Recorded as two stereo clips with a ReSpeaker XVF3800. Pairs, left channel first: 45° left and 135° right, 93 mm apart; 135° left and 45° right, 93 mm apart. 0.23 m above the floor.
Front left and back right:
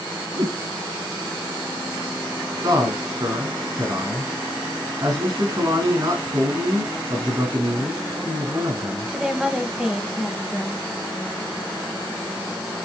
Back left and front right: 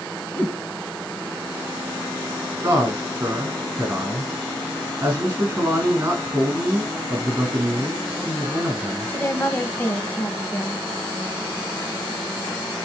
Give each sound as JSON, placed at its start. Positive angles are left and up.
{"t": 0.3, "sound": "a whoosh", "azimuth_deg": -155, "distance_m": 0.6}
{"t": 2.6, "sound": "a man speaking", "azimuth_deg": -105, "distance_m": 2.5}
{"t": 9.1, "sound": "a woman speaking", "azimuth_deg": 160, "distance_m": 1.0}